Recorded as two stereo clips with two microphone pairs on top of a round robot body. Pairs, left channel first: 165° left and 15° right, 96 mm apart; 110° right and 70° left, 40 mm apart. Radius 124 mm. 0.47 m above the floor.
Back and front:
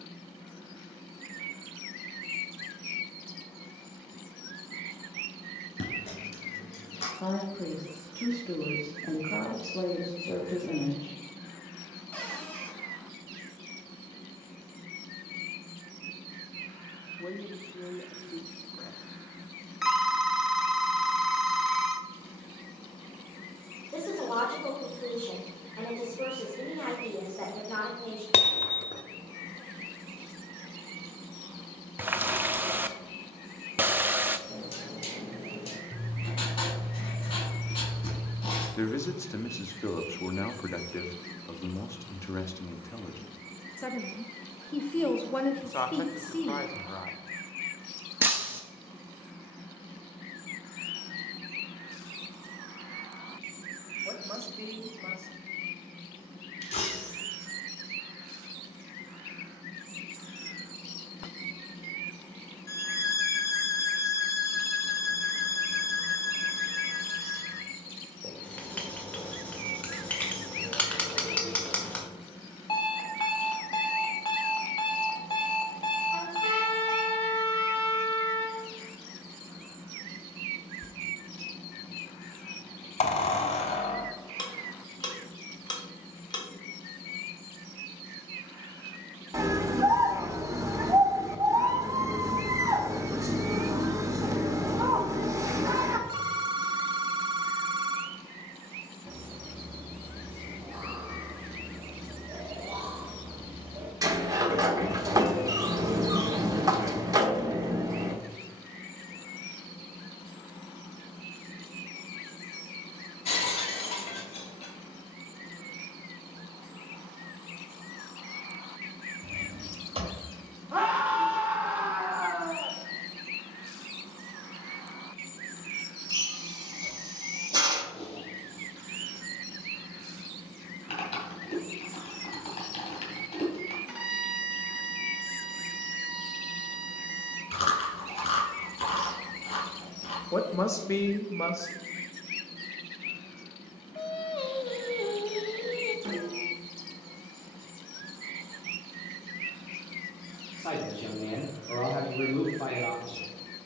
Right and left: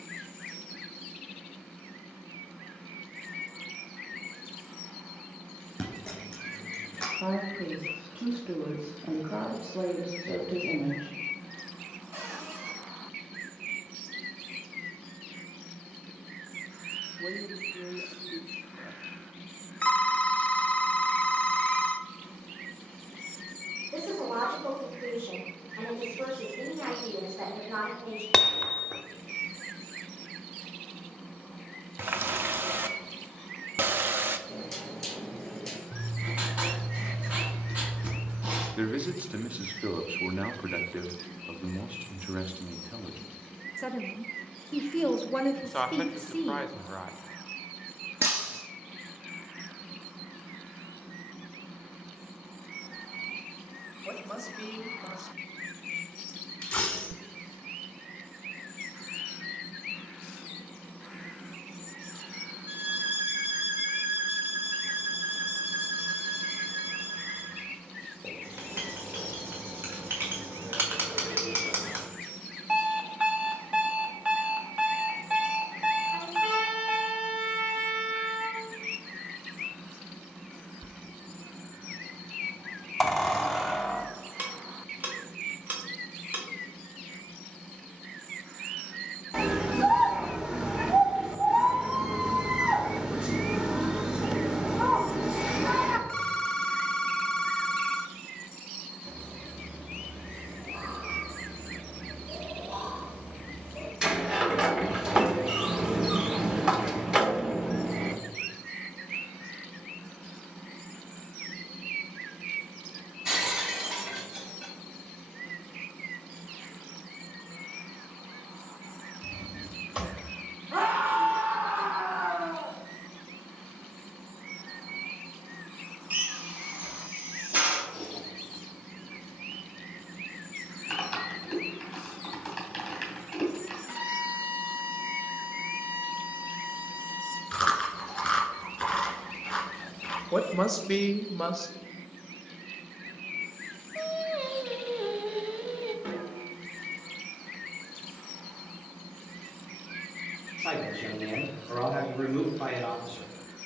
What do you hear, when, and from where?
5.8 s a dropped coin: straight behind, 2 m
7.2 s a woman speaking: 115° left, 1.3 m
12.1 s a cupboard door: 90° left, 1.6 m
17.2 s a woman speaking: 115° left, 0.9 m
19.8 s a phone ringing: 95° right, 0.7 m
23.9 s a woman speaking: 95° left, 1.7 m
28.3 s hammering: 170° left, 0.6 m
32.0 s a running tap: 45° left, 0.6 m
34.5 s knocking: 170° left, 2.5 m
35.9 s writing: 130° left, 1.7 m
38.8 s a man speaking: 115° left, 0.9 m
43.8 s a woman speaking: 140° right, 0.8 m
45.6 s a man speaking: 170° right, 0.8 m
48.2 s breaking glass: 55° left, 0.8 m
54.0 s a woman speaking: 25° right, 1.3 m
56.6 s a dropped coin: 175° right, 0.6 m
62.7 s a violin: 100° left, 1.2 m
68.2 s writing: 85° left, 1.9 m
72.7 s an alarm clock: 125° left, 1.2 m
76.1 s a trumpet: 135° left, 3.5 m
80.8 s a squeak: 155° left, 0.6 m
84.4 s ticking: 115° left, 1.7 m
89.3 s a scream: 5° right, 1.2 m
96.1 s a phone ringing: 45° right, 0.7 m
99.0 s laughter: 35° left, 1.3 m
104.0 s a sliding door: 5° right, 1.2 m
113.2 s breaking glass: 150° left, 1.3 m
119.2 s a drawer: straight ahead, 1.1 m
120.7 s a scream: 45° left, 2.0 m
126.1 s a drill: 20° left, 1.3 m
127.9 s typing on a keyboard: 165° left, 2.5 m
133.9 s a violin: 50° left, 1.7 m
137.5 s chewing: straight behind, 1.9 m
140.3 s a woman speaking: 165° right, 0.8 m
143.9 s singing: 135° left, 0.9 m
146.1 s a snare drum: 25° left, 1.6 m
150.6 s a man speaking: 140° left, 1.8 m